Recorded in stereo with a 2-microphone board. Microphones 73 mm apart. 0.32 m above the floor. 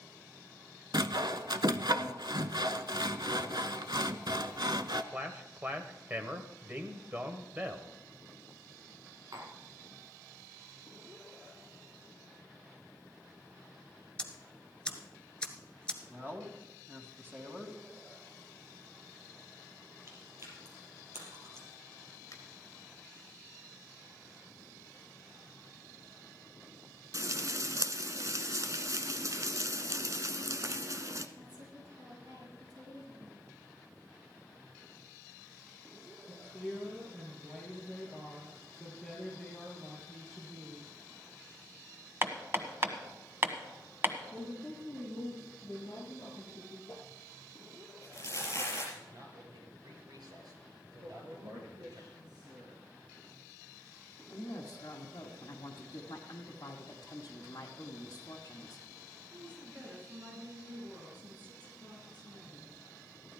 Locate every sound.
0.9 s sawing: 80° right, 0.6 m
5.1 s a man speaking: 25° right (ahead or behind), 1.0 m
9.3 s tapping: 50° right (ahead or behind), 2.5 m
14.2 s ticking: 15° left (ahead or behind), 1.2 m
16.1 s a man speaking: 30° right (ahead or behind), 2 m
20.1 s chewing: 40° right (ahead or behind), 4.5 m
22.3 s a finger snap: 45° left (ahead or behind), 3.5 m
27.1 s frying: 50° right (ahead or behind), 0.8 m
31.4 s a woman speaking: 60° right (ahead or behind), 7 m
36.3 s a woman speaking: 5° left (ahead or behind), 6 m
42.2 s hammering: 35° right (ahead or behind), 1.3 m
44.3 s a woman speaking: 20° left (ahead or behind), 6.5 m
46.9 s crumpling: 45° left (ahead or behind), 5.5 m
48.9 s a man speaking: 65° right (ahead or behind), 6 m
51.0 s a woman speaking: 65° right (ahead or behind), 3.5 m
54.3 s a woman speaking: 50° left (ahead or behind), 1.7 m
59.3 s a woman speaking: 30° right (ahead or behind), 5.5 m